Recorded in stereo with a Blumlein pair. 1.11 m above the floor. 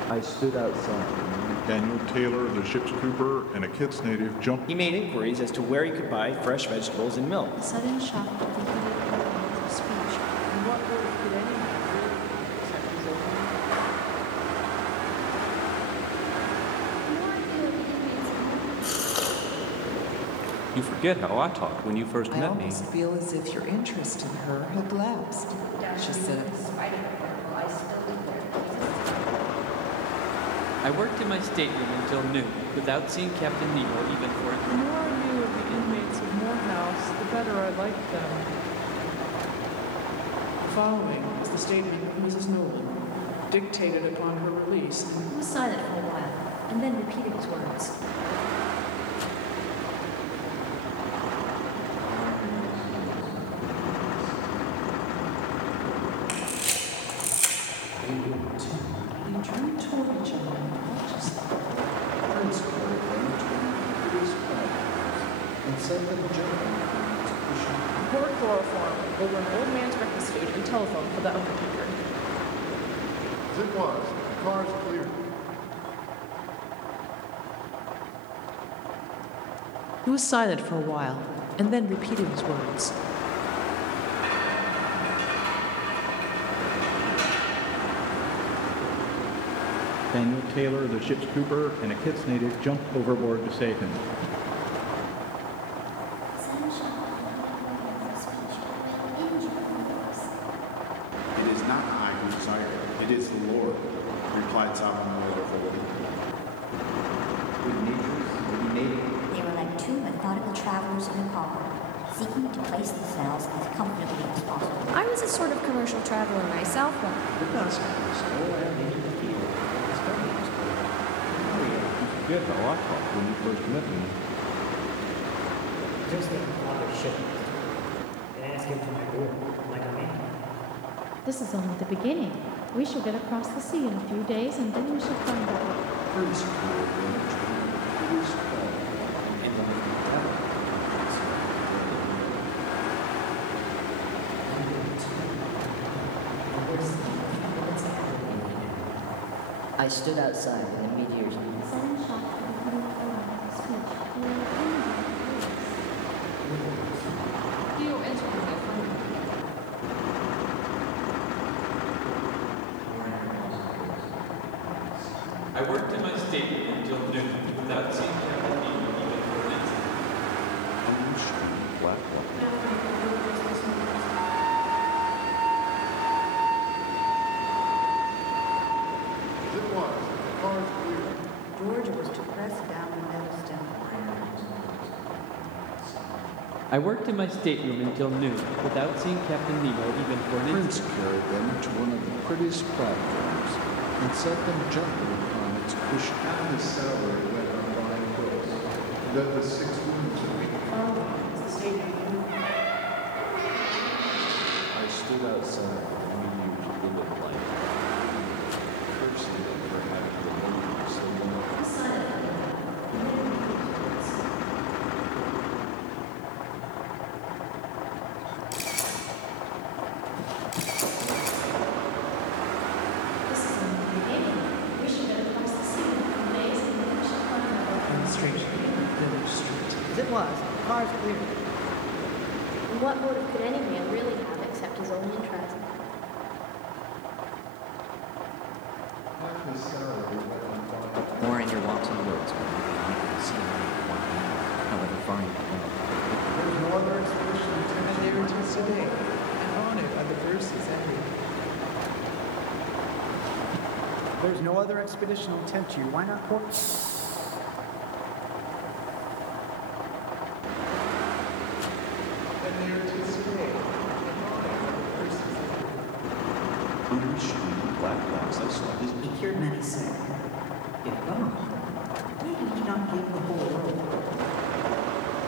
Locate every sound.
0.1 s a man speaking: 10° right, 0.5 m
1.7 s a man speaking: 15° left, 0.7 m
4.7 s a man speaking: 15° left, 0.8 m
7.6 s a woman speaking: 25° right, 1.0 m
10.5 s a woman speaking: 50° right, 0.8 m
13.7 s a door slam: 55° right, 4 m
17.1 s a woman speaking: 55° right, 1.1 m
18.8 s a gasp: 20° left, 2 m
20.8 s a man speaking: 10° right, 0.7 m
22.3 s a woman speaking: 45° left, 0.7 m
25.4 s a woman speaking: 55° right, 2 m
30.8 s a man speaking: 35° right, 1.0 m
34.7 s a woman speaking: 20° right, 0.8 m
40.6 s a woman speaking: 60° left, 0.9 m
45.3 s a woman speaking: 10° right, 1.9 m
52.1 s a man speaking: 50° right, 5.5 m
56.3 s a camera shutter: 15° right, 2.5 m
58.0 s a man speaking: 15° left, 5.5 m
59.3 s a woman speaking: 15° right, 3 m
62.3 s a man speaking: 35° right, 1.7 m
68.0 s a woman speaking: 20° right, 1.0 m
73.5 s a man speaking: 30° right, 1.5 m
80.1 s a woman speaking: 15° left, 0.6 m
84.1 s a rattle: 60° right, 3.5 m
90.1 s a man speaking: straight ahead, 0.5 m
96.3 s a woman speaking: 60° right, 2 m
101.4 s a man speaking: 60° left, 0.7 m
107.6 s a man speaking: 25° right, 1.4 m
109.3 s a woman speaking: 40° left, 1.6 m
114.9 s a woman speaking: 30° right, 0.8 m
117.2 s a man speaking: 10° right, 2.0 m
122.0 s a man speaking: 30° left, 0.7 m
126.1 s a man speaking: 15° left, 5 m
131.3 s a woman speaking: 5° left, 0.6 m
135.9 s a man speaking: 5° right, 2.5 m
139.2 s a man speaking: 65° right, 1.0 m
144.4 s a man speaking: 15° right, 3.5 m
149.8 s a man speaking: 60° right, 0.9 m
151.6 s a woman speaking: 40° right, 0.8 m
156.4 s a man speaking: 20° left, 2 m
157.8 s a woman speaking: 5° left, 2 m
162.8 s a man speaking: 60° right, 5 m
165.5 s a man speaking: 30° right, 4.5 m
170.9 s a man speaking: 65° left, 0.6 m
172.3 s a woman speaking: 10° left, 4.5 m
174.1 s a flute: 35° right, 1.7 m
179.4 s a man speaking: straight ahead, 2 m
181.5 s a woman speaking: 25° left, 1.6 m
183.7 s a man speaking: 60° right, 3.5 m
186.7 s a man speaking: 25° right, 0.6 m
190.3 s a man speaking: 30° right, 0.9 m
196.2 s a man speaking: 30° right, 2 m
200.6 s a woman speaking: 10° left, 4.5 m
202.3 s a squeak: 55° right, 2 m
204.8 s a man speaking: 55° right, 1.2 m
211.5 s a woman speaking: 55° right, 4 m
218.5 s a camera shutter: 10° left, 5 m
223.3 s a woman speaking: 40° right, 5 m
227.9 s a woman speaking: 55° left, 0.7 m
229.9 s a man speaking: straight ahead, 1.0 m
232.7 s a woman speaking: 20° left, 1.7 m
239.2 s a man speaking: 40° left, 1.3 m
241.2 s a man speaking: 15° left, 0.7 m
246.3 s a man speaking: 20° left, 2 m
247.8 s a woman speaking: 50° left, 0.9 m
254.1 s a man speaking: 55° right, 0.5 m
256.5 s laughter: 60° right, 0.9 m
262.4 s a woman speaking: straight ahead, 4.5 m
266.9 s a man speaking: 5° right, 2 m
269.0 s a man speaking: straight ahead, 3 m